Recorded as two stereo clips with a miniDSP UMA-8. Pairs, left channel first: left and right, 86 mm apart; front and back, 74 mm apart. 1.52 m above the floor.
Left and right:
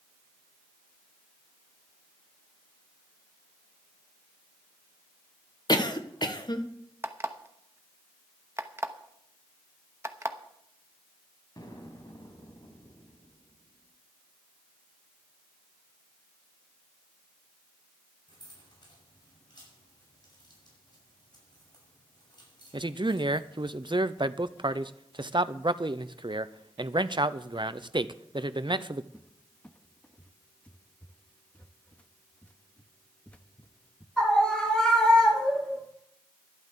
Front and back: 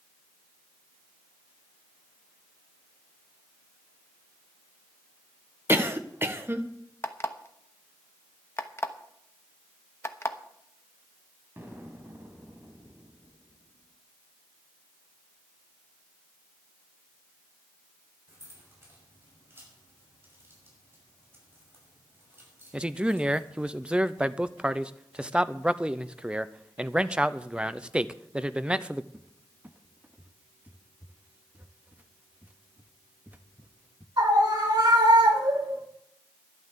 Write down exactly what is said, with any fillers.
As he drew near, he was observed by both parties to stop abruptly in his career and wrench out of the ground a stake that had been meant for the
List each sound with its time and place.
5.7 s a cough: 125° left, 1.4 m
7.0 s an alarm clock: 40° right, 1.0 m
11.6 s an explosion: 125° left, 3 m
18.3 s keys jangling: 125° left, 6 m
22.7 s a man speaking: 105° right, 0.6 m
29.1 s a cupboard door: 145° left, 0.9 m
34.2 s a scream: 170° left, 3.5 m